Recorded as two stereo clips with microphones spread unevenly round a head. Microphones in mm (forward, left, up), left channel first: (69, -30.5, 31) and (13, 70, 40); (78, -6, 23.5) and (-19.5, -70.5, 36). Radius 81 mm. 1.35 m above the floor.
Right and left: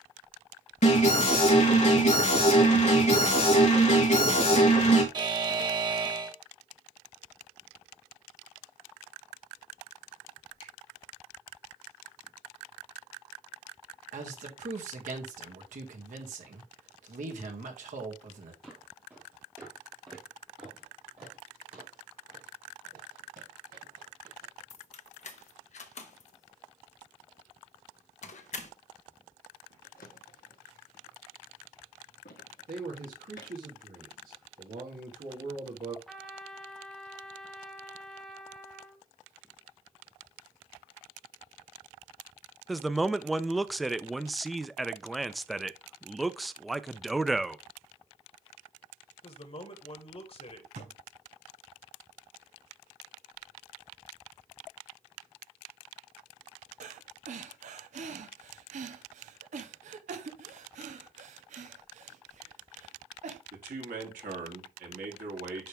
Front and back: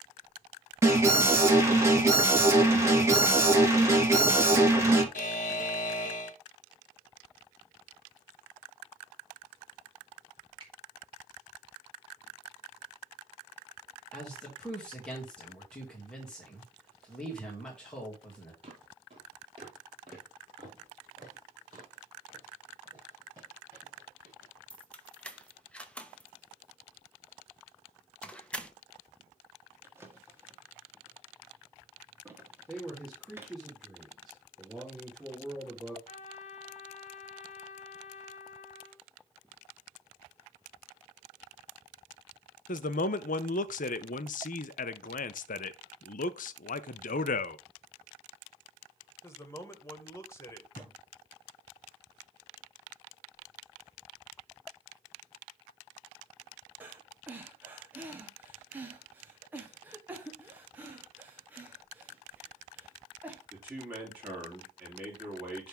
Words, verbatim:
As the proofs against him were too convincing to leave him much hope of an They were his creatures of dreams, belonging to a world above. Says the moment one looks at it, one sees at a glance that it looks like a dodo. Says the moment one looks at it. The two men turned and made their way to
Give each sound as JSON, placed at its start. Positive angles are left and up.
{"t": 0.8, "sound": "an alarm", "azimuth_deg": -80, "distance_m": 2.5}
{"t": 5.1, "sound": "a buzzer", "azimuth_deg": 70, "distance_m": 1.2}
{"t": 10.6, "sound": "a finger snap", "azimuth_deg": -105, "distance_m": 2.5}
{"t": 14.1, "sound": "a man speaking", "azimuth_deg": 115, "distance_m": 2.0}
{"t": 18.6, "sound": "footsteps", "azimuth_deg": -155, "distance_m": 1.9}
{"t": 24.7, "sound": "keys jangling", "azimuth_deg": -50, "distance_m": 0.9}
{"t": 29.8, "sound": "a drawer", "azimuth_deg": -80, "distance_m": 1.4}
{"t": 32.7, "sound": "a man speaking", "azimuth_deg": 130, "distance_m": 1.8}
{"t": 36.1, "sound": "a trumpet", "azimuth_deg": 30, "distance_m": 0.9}
{"t": 42.7, "sound": "a man speaking", "azimuth_deg": 30, "distance_m": 0.6}
{"t": 49.2, "sound": "a man speaking", "azimuth_deg": -30, "distance_m": 1.6}
{"t": 50.8, "sound": "a thud", "azimuth_deg": 100, "distance_m": 4.5}
{"t": 56.8, "sound": "breathing", "azimuth_deg": 135, "distance_m": 0.9}
{"t": 63.5, "sound": "a man speaking", "azimuth_deg": 135, "distance_m": 2.5}